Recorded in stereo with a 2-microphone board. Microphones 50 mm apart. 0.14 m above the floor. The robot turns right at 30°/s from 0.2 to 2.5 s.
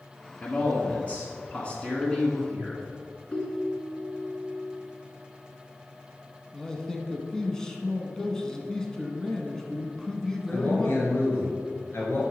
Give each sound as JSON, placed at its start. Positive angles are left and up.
{"t": 0.4, "sound": "a man speaking", "azimuth_deg": 100, "distance_m": 1.4}
{"t": 3.3, "sound": "a ringtone", "side_deg": 20, "distance_m": 1.1}
{"t": 6.5, "sound": "a man speaking", "side_deg": 10, "distance_m": 1.1}
{"t": 10.5, "sound": "a man speaking", "side_deg": 55, "distance_m": 3.0}